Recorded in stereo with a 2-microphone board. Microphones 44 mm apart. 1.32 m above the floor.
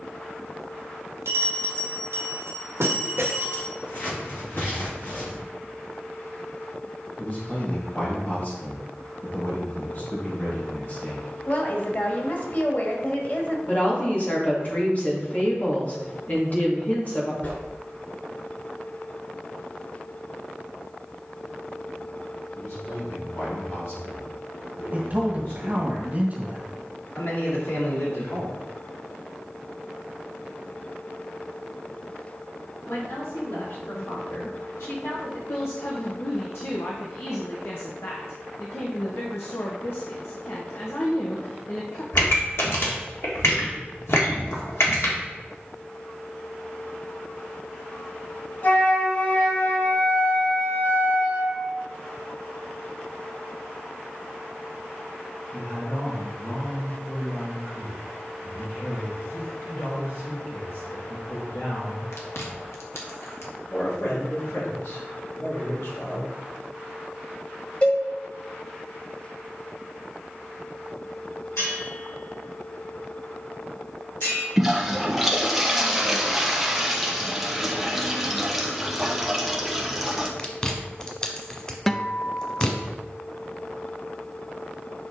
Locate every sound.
1.2 s a bell: 80° right, 1.5 m
3.8 s scissors: 55° left (ahead or behind), 3.5 m
7.2 s a man speaking: 40° left (ahead or behind), 3.5 m
11.5 s a woman speaking: 45° left (ahead or behind), 1.9 m
13.7 s a woman speaking: 35° left (ahead or behind), 2.5 m
17.4 s a whoosh: 45° left (ahead or behind), 2.5 m
22.6 s a man speaking: 75° left (ahead or behind), 4 m
24.9 s a man speaking: 30° right (ahead or behind), 2.0 m
27.1 s a man speaking: 75° left (ahead or behind), 3.5 m
32.9 s a woman speaking: 85° left, 3.5 m
35.5 s a woman speaking: 65° left (ahead or behind), 1.2 m
42.1 s a pop: 75° left (ahead or behind), 1.9 m
48.6 s a flute: 50° left (ahead or behind), 2.5 m
55.5 s a man speaking: 50° left (ahead or behind), 4 m
62.1 s chewing: 75° left (ahead or behind), 1.5 m
63.7 s a man speaking: 75° left (ahead or behind), 4 m
67.8 s a cowbell: 30° left (ahead or behind), 2 m
71.6 s a bell: 75° left (ahead or behind), 4 m
74.6 s a toilet flushing: 5° right (ahead or behind), 1.2 m
80.4 s chewing: 25° left (ahead or behind), 1.6 m
81.9 s a guitar: 10° left (ahead or behind), 0.5 m